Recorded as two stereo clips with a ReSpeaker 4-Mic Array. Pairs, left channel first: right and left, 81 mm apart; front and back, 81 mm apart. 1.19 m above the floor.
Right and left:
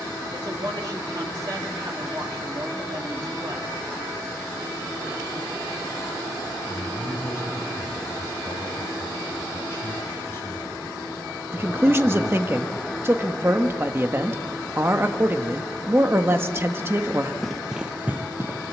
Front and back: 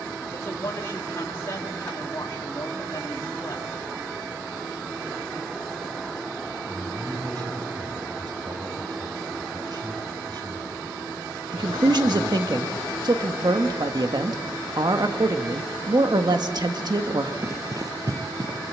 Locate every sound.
0.3 s a woman speaking: 55° left, 3 m
6.7 s a man speaking: 145° right, 6 m
11.5 s a man speaking: 150° left, 1.4 m
17.4 s running footsteps: 175° right, 1.4 m; by 18.6 s 150° left, 2.5 m